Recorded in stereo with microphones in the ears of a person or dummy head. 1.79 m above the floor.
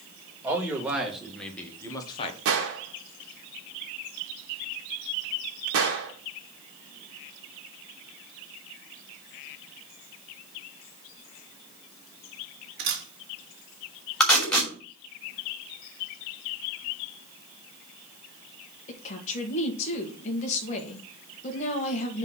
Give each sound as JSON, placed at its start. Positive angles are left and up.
{"t": 0.4, "sound": "a man speaking", "side_deg": -5, "distance_m": 3.0}
{"t": 2.5, "sound": "a gunshot", "side_deg": -75, "distance_m": 2.0}
{"t": 12.8, "sound": "a camera shutter", "side_deg": -65, "distance_m": 2.0}
{"t": 14.2, "sound": "tape being pulled", "side_deg": 0, "distance_m": 3.0}
{"t": 18.9, "sound": "a woman speaking", "side_deg": 45, "distance_m": 1.8}